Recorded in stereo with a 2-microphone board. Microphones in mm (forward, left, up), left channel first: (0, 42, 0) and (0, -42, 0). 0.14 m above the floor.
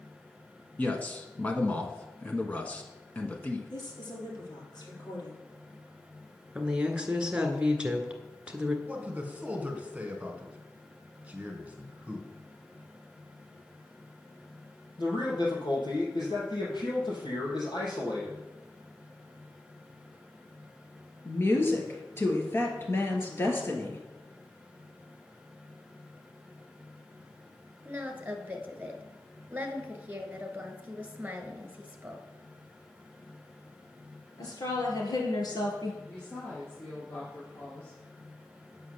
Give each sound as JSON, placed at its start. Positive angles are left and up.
{"t": 0.8, "sound": "a man speaking", "side_deg": 20, "distance_m": 1.2}
{"t": 3.7, "sound": "a woman speaking", "side_deg": 65, "distance_m": 3.5}
{"t": 6.5, "sound": "a woman speaking", "side_deg": -15, "distance_m": 1.5}
{"t": 8.8, "sound": "a man speaking", "side_deg": -20, "distance_m": 1.6}
{"t": 15.0, "sound": "a man speaking", "side_deg": 70, "distance_m": 4.0}
{"t": 21.2, "sound": "a woman speaking", "side_deg": 30, "distance_m": 2.5}
{"t": 27.9, "sound": "a woman speaking", "side_deg": -20, "distance_m": 1.8}
{"t": 34.4, "sound": "a woman speaking", "side_deg": 55, "distance_m": 3.0}
{"t": 36.0, "sound": "a woman speaking", "side_deg": 25, "distance_m": 3.5}